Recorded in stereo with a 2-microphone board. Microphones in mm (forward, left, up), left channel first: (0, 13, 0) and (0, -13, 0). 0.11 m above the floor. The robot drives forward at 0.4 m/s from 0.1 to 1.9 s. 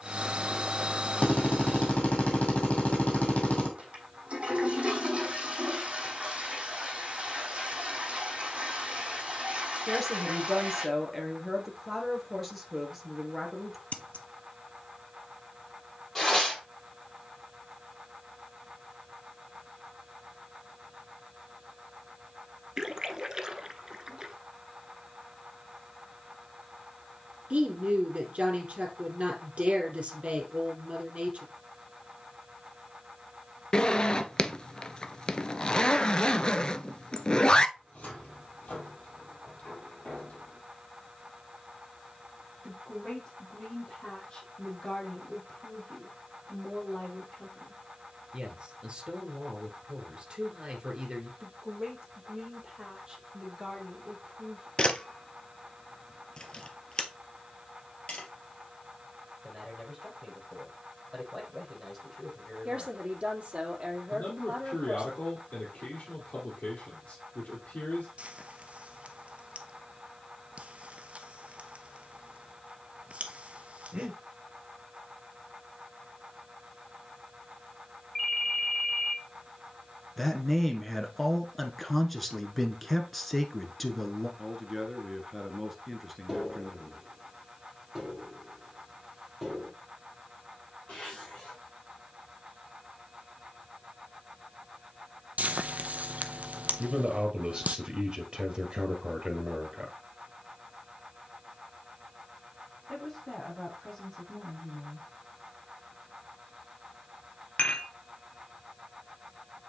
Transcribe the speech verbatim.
Scarcely had he done so ere he heard the clatter of horses' hoofs moving rapidly. He knew that Johnny Chuck would not dare disobey Old Mother Nature. The great green patch in the garden will prove you a more lively company. Yes, a stone wall with pillars too high for either you. The great green patch in the garden will prove you. The matter never struck me before, but I quite recognize the truth of your remark. Scarcely had he done so ere he heard a number of periodical and occasional publications, which appears That name had all unconsciously been kept sacred to the law. Altogether, we have had a most interesting afternoon. Even the obelisks of Egypt have their counterpart in America. It was that about presence of mind, you know.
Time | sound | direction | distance
1.2 | a drill | 65° left (ahead or behind) | 2.5 m
3.8 | a toilet flushing | 55° right (ahead or behind) | 2.5 m
9.9 | a woman speaking | centre (ahead or behind) | 1.6 m
13.9 | scissors | 60° left (ahead or behind) | 0.8 m
16.1 | tearing paper | 15° left (ahead or behind) | 4 m
22.8 | a splash | 25° right (ahead or behind) | 0.8 m
27.5 | a woman speaking | 50° right (ahead or behind) | 3 m
33.7 | a zipper | 35° left (ahead or behind) | 0.5 m
37.8 | a cupboard door | 60° left (ahead or behind) | 3.5 m
42.6 | a woman speaking | 30° left (ahead or behind) | 4 m
48.3 | a man speaking | 30° right (ahead or behind) | 1.9 m
51.4 | a woman speaking | 25° right (ahead or behind) | 3 m
54.8 | a camera shutter | 35° left (ahead or behind) | 1.3 m
58.1 | tapping | 50° left (ahead or behind) | 2 m
59.4 | a man speaking | centre (ahead or behind) | 3.5 m
62.6 | a woman speaking | 35° right (ahead or behind) | 2.5 m
64.1 | a man speaking | 60° left (ahead or behind) | 2.5 m
68.2 | frying | 55° right (ahead or behind) | 0.8 m
73.9 | breathing | 45° right (ahead or behind) | 1.7 m
78.2 | a ringtone | 10° left (ahead or behind) | 1.0 m
80.2 | a man speaking | 5° left (ahead or behind) | 1.1 m
84.4 | a man speaking | 5° right (ahead or behind) | 1.1 m
86.3 | tapping | centre (ahead or behind) | 3 m
90.9 | a zipper | 55° left (ahead or behind) | 6 m
95.4 | frying | 75° right (ahead or behind) | 0.5 m
96.8 | a man speaking | 30° right (ahead or behind) | 1.6 m
102.9 | a woman speaking | 15° left (ahead or behind) | 4.5 m
107.6 | dishes clattering | 55° left (ahead or behind) | 1.5 m